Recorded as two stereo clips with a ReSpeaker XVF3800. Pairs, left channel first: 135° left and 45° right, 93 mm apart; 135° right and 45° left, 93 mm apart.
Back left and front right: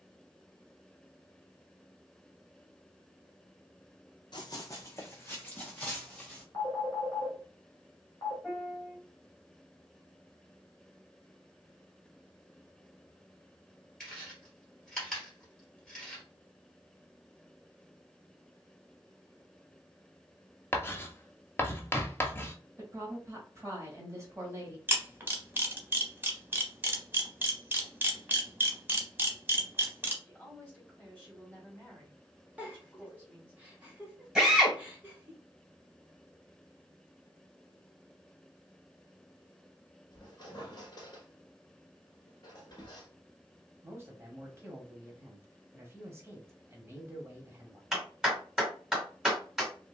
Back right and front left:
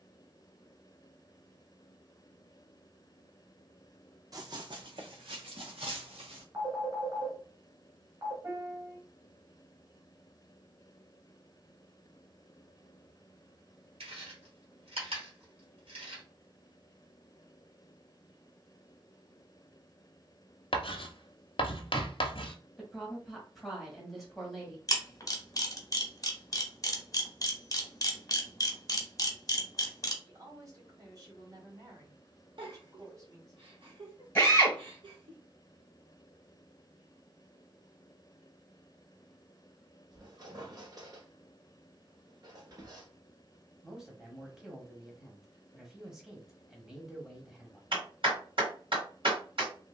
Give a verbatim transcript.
The proper pride in this poor lady. She always declares she will never marry. Which of course means... Most of them were killed in the attempt, but a few escaped and made their way to Genoa.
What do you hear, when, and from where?
4.3 s running footsteps: 95° left, 0.7 m; by 6.4 s 50° left, 1.7 m
6.5 s a phone ringing: 95° left, 1.7 m
8.4 s a piano: 40° left, 1.1 m
14.0 s chewing: 50° left, 1.8 m
20.7 s writing: 160° right, 0.6 m
22.8 s a woman speaking: 45° right, 1.4 m
24.9 s a camera shutter: 105° right, 0.8 m
30.2 s a woman speaking: 75° left, 2.0 m
32.6 s a giggle: 30° left, 1.3 m
34.4 s a drill: 120° right, 1.6 m
40.1 s a squeak: 90° left, 1.2 m
43.8 s a man speaking: 30° right, 1.0 m
47.9 s a clap: 40° left, 2 m